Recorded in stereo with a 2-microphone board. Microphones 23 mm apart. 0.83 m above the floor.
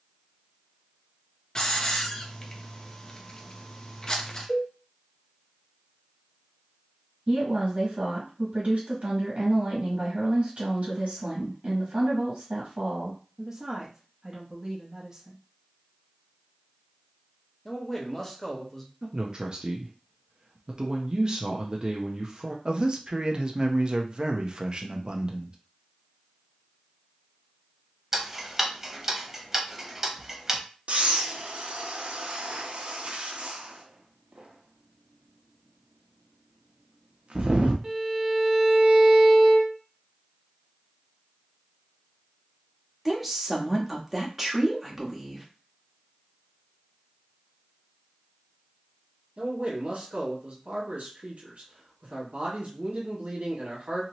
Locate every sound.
1.6 s a hiss: 30° left (ahead or behind), 0.6 m
4.5 s a cowbell: centre (ahead or behind), 1.6 m
7.3 s a woman speaking: 60° right (ahead or behind), 1.8 m
13.4 s a woman speaking: 20° right (ahead or behind), 0.8 m
17.6 s a man speaking: 15° left (ahead or behind), 0.9 m
19.0 s a man speaking: 30° right (ahead or behind), 0.5 m
22.6 s a man speaking: 35° right (ahead or behind), 0.6 m
28.1 s ticking: 20° right (ahead or behind), 0.7 m
30.9 s breathing: 65° right (ahead or behind), 0.7 m
37.8 s a violin: 25° right (ahead or behind), 0.5 m
43.0 s a woman speaking: 5° right (ahead or behind), 1.0 m
49.4 s a man speaking: 65° right (ahead or behind), 1.5 m